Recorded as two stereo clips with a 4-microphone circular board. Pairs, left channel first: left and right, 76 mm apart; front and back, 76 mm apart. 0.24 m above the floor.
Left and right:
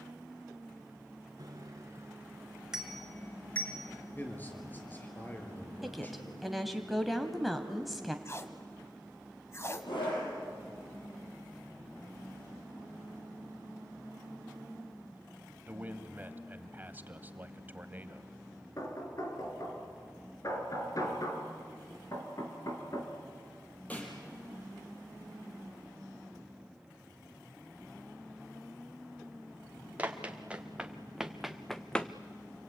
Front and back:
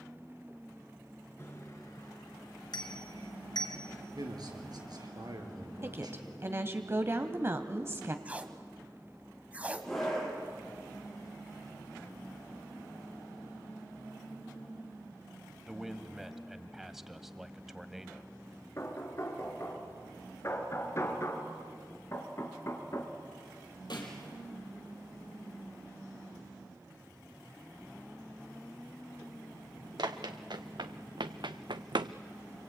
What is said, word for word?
It. And as you go down the mountains, the wind met and passed us like a tornado.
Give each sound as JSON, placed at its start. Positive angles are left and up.
{"t": 1.4, "sound": "a bicycle bell", "azimuth_deg": -55, "distance_m": 2.5}
{"t": 4.2, "sound": "a man speaking", "azimuth_deg": 155, "distance_m": 4.5}
{"t": 5.8, "sound": "a woman speaking", "azimuth_deg": -175, "distance_m": 1.1}
{"t": 8.2, "sound": "tape being pulled", "azimuth_deg": 120, "distance_m": 1.4}
{"t": 9.8, "sound": "a scream", "azimuth_deg": 85, "distance_m": 6.5}
{"t": 15.7, "sound": "a man speaking", "azimuth_deg": -100, "distance_m": 1.1}
{"t": 18.8, "sound": "knocking", "azimuth_deg": 50, "distance_m": 2.5}
{"t": 23.9, "sound": "a snare drum", "azimuth_deg": 20, "distance_m": 4.5}
{"t": 30.0, "sound": "running footsteps", "azimuth_deg": -160, "distance_m": 2.0}